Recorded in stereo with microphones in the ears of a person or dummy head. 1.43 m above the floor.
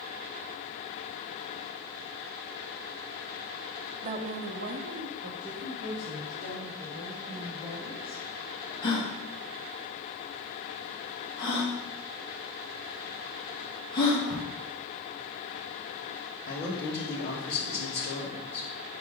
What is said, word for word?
That will be one of different persons down the right-hand roads. I looked into the offices and storerooms.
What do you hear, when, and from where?
4.0 s a woman speaking: 45° right (ahead or behind), 0.6 m; by 8.7 s 25° right (ahead or behind), 3.5 m
8.8 s a gasp: 20° left (ahead or behind), 1.5 m
14.3 s a crack: 35° left (ahead or behind), 1.2 m
16.5 s a man speaking: 40° left (ahead or behind), 2 m